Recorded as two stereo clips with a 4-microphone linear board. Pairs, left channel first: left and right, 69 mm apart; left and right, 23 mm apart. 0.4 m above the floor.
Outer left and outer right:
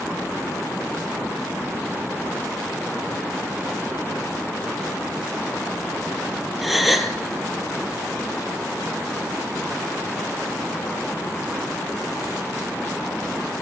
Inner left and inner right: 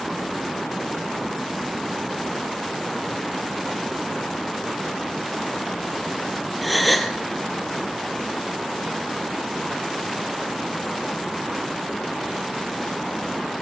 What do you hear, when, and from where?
6.6 s a gasp: centre (ahead or behind), 2 m